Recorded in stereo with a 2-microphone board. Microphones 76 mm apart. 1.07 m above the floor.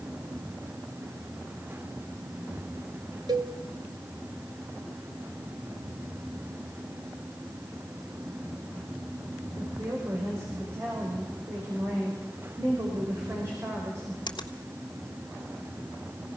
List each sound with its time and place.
3.3 s a cowbell: 70° right (ahead or behind), 1.6 m
9.6 s a woman speaking: 40° right (ahead or behind), 5.5 m
14.3 s a finger snap: 85° left, 2 m